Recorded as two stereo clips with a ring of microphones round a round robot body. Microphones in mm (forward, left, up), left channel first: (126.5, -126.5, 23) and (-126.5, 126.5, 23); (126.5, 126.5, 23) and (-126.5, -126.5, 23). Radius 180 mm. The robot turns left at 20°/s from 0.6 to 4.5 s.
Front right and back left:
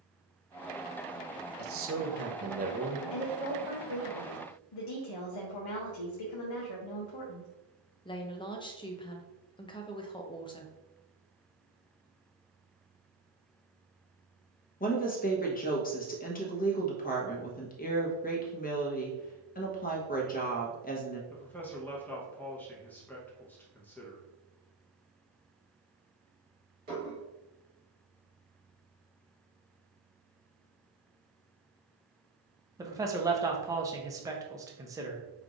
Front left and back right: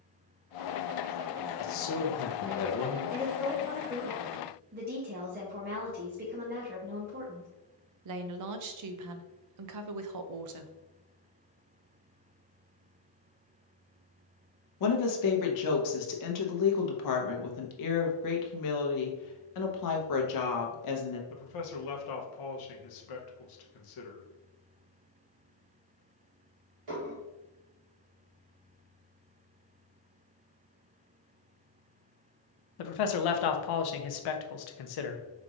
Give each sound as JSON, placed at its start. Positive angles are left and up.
{"t": 1.6, "sound": "a man speaking", "azimuth_deg": 95, "distance_m": 0.8}
{"t": 3.1, "sound": "a woman speaking", "azimuth_deg": -40, "distance_m": 0.8}
{"t": 8.1, "sound": "a woman speaking", "azimuth_deg": -120, "distance_m": 0.5}
{"t": 14.8, "sound": "a woman speaking", "azimuth_deg": 20, "distance_m": 1.0}
{"t": 21.3, "sound": "a man speaking", "azimuth_deg": 40, "distance_m": 0.9}
{"t": 26.9, "sound": "dishes clattering", "azimuth_deg": -160, "distance_m": 2.0}
{"t": 32.8, "sound": "a man speaking", "azimuth_deg": 55, "distance_m": 0.7}